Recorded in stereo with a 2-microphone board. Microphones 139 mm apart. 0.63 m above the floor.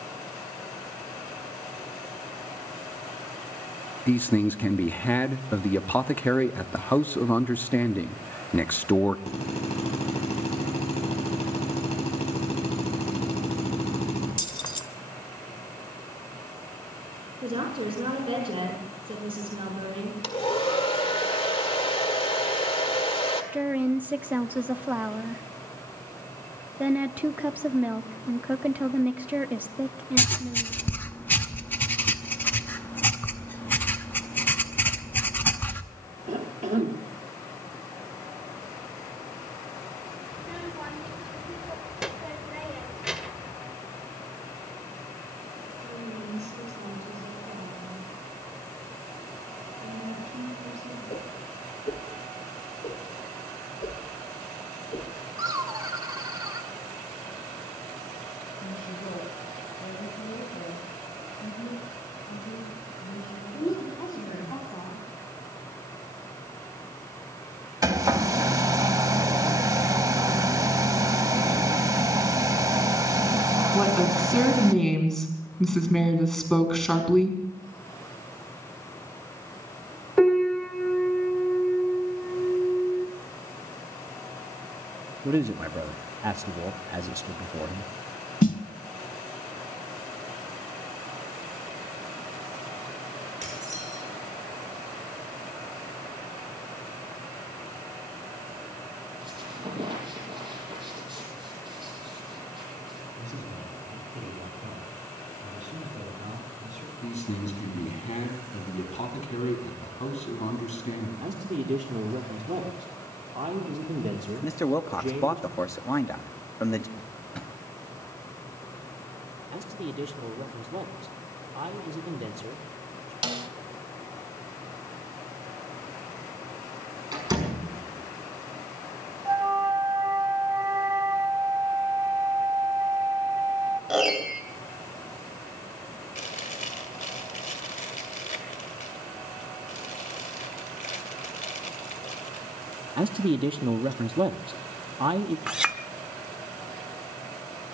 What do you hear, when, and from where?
4.1 s a man speaking: 15° left (ahead or behind), 0.7 m
9.3 s a drill: 45° left (ahead or behind), 4.5 m
14.4 s keys jangling: 30° left (ahead or behind), 1.3 m
17.4 s a woman speaking: 35° right (ahead or behind), 7 m
20.2 s a hair dryer: 40° left (ahead or behind), 1.8 m
23.5 s a woman speaking: 10° right (ahead or behind), 0.9 m
30.2 s writing: 15° left (ahead or behind), 0.8 m
36.3 s a cough: 55° right (ahead or behind), 0.9 m
40.3 s a child speaking: 5° right (ahead or behind), 1.6 m
45.8 s a woman speaking: 55° right (ahead or behind), 7.5 m
51.1 s a whoosh: 45° left (ahead or behind), 5 m
55.4 s laughter: 25° right (ahead or behind), 1.5 m
58.6 s a woman speaking: 70° left (ahead or behind), 3.5 m
63.5 s a woman speaking: 25° left (ahead or behind), 5 m
67.8 s a hair dryer: 25° right (ahead or behind), 0.9 m
73.7 s a woman speaking: 5° left (ahead or behind), 5 m
80.2 s a piano: 5° left (ahead or behind), 2.5 m
85.2 s a man speaking: 20° right (ahead or behind), 0.6 m
88.4 s a snare drum: 65° left (ahead or behind), 0.9 m
93.4 s dishes clattering: 55° right (ahead or behind), 7.5 m
99.2 s a squeak: 35° right (ahead or behind), 8.5 m
103.2 s a man speaking: 60° right (ahead or behind), 7.5 m
107.0 s a man speaking: 50° left (ahead or behind), 4.5 m
111.2 s a man speaking: 50° right (ahead or behind), 1.9 m
114.4 s a man speaking: 20° left (ahead or behind), 0.9 m
117.0 s a drawer: 5° left (ahead or behind), 2 m
119.5 s a man speaking: 45° right (ahead or behind), 1.8 m
123.2 s a snare drum: 35° right (ahead or behind), 1.2 m
127.1 s a door slam: 25° right (ahead or behind), 5.5 m
129.2 s a flute: 20° right (ahead or behind), 1.1 m
133.9 s a piano: 5° right (ahead or behind), 3.5 m
136.2 s chewing: 60° left (ahead or behind), 2.5 m
143.0 s a man speaking: 35° right (ahead or behind), 0.7 m
145.5 s a clink: 5° right (ahead or behind), 1.0 m